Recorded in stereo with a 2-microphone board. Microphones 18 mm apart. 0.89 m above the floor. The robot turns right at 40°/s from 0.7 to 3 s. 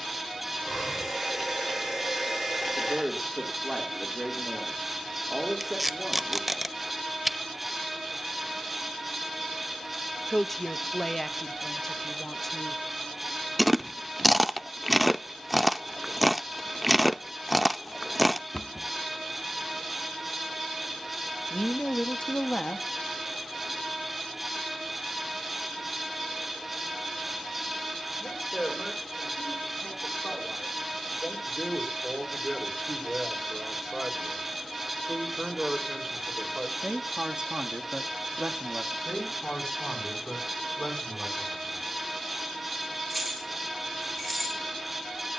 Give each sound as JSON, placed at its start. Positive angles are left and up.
{"t": 0.6, "sound": "breathing", "side_deg": 70, "distance_m": 5.0}
{"t": 2.8, "sound": "a man speaking", "side_deg": 0, "distance_m": 3.0}
{"t": 5.6, "sound": "tape being pulled", "side_deg": -5, "distance_m": 0.8}
{"t": 10.3, "sound": "a woman speaking", "side_deg": 15, "distance_m": 0.5}
{"t": 13.6, "sound": "chewing", "side_deg": 5, "distance_m": 0.6}
{"t": 18.5, "sound": "a cupboard door", "side_deg": 40, "distance_m": 0.6}
{"t": 21.5, "sound": "a woman speaking", "side_deg": 65, "distance_m": 1.0}
{"t": 28.2, "sound": "a man speaking", "side_deg": 80, "distance_m": 3.5}
{"t": 31.5, "sound": "a man speaking", "side_deg": -15, "distance_m": 4.0}
{"t": 36.8, "sound": "a man speaking", "side_deg": -45, "distance_m": 1.2}
{"t": 39.0, "sound": "a man speaking", "side_deg": 85, "distance_m": 7.0}
{"t": 43.1, "sound": "keys jangling", "side_deg": 0, "distance_m": 3.0}